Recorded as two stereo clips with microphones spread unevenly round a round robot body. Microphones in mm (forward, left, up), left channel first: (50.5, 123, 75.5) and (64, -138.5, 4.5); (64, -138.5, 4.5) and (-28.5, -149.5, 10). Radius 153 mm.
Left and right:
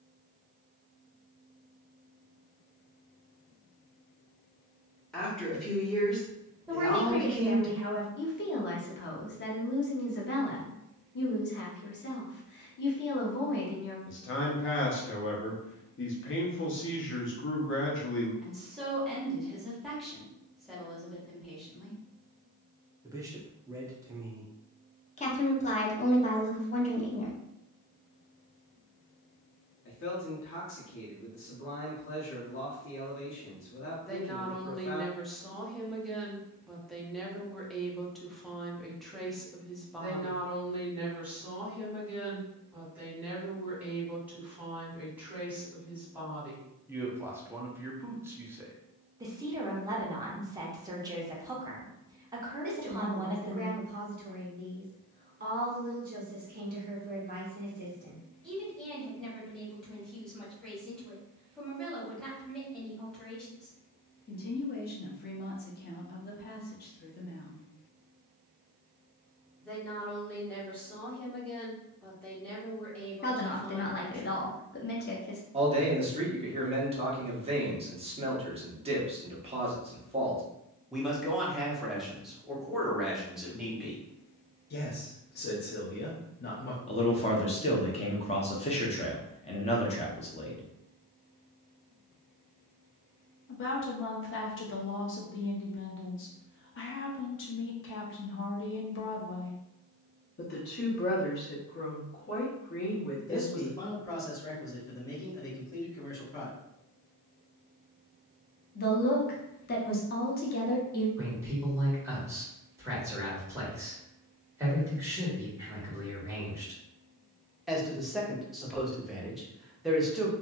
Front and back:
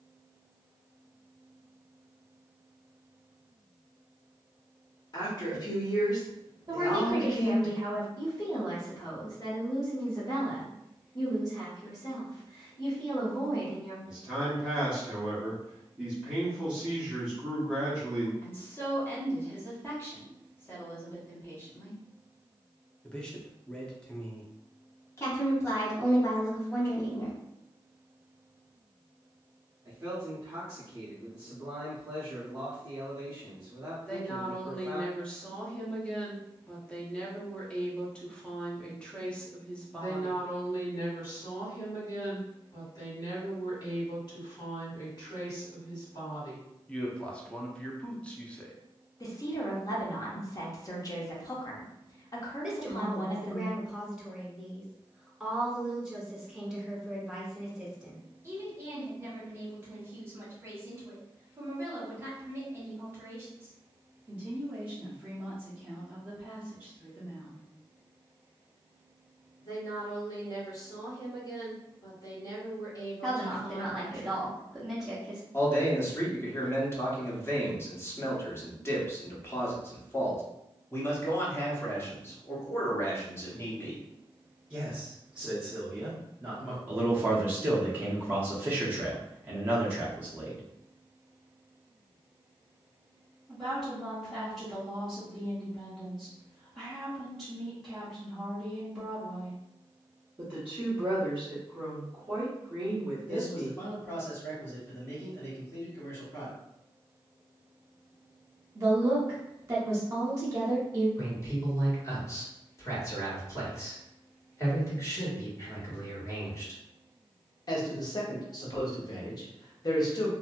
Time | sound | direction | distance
5.1 | a woman speaking | 5° right | 1.5 m
6.7 | a woman speaking | 155° right | 0.8 m
8.2 | a woman speaking | 45° left | 0.9 m
14.1 | a man speaking | 110° left | 0.8 m
18.4 | a woman speaking | 25° right | 1.3 m
23.0 | a man speaking | 60° right | 0.7 m
25.2 | a woman speaking | 25° left | 0.8 m
29.9 | a man speaking | 130° left | 0.8 m
34.0 | a woman speaking | 40° right | 0.7 m
40.0 | a woman speaking | 15° right | 1.9 m
46.9 | a man speaking | 50° right | 0.7 m
49.2 | a woman speaking | 25° right | 1.0 m
52.6 | a woman speaking | 85° right | 1.6 m
58.4 | a woman speaking | 150° right | 1.3 m
64.3 | a woman speaking | 125° left | 0.7 m
69.6 | a woman speaking | 5° right | 1.5 m
73.2 | a woman speaking | 90° left | 0.6 m
75.5 | a man speaking | 45° right | 1.1 m
80.9 | a man speaking | 25° right | 1.0 m
84.7 | a man speaking | 120° left | 0.7 m
86.9 | a man speaking | 160° left | 0.6 m
93.5 | a woman speaking | 90° left | 0.7 m
100.4 | a woman speaking | 110° left | 1.0 m
103.3 | a man speaking | straight ahead | 1.4 m
108.8 | a woman speaking | 145° left | 0.7 m
111.2 | a man speaking | 30° right | 1.7 m
117.7 | a man speaking | 10° right | 1.0 m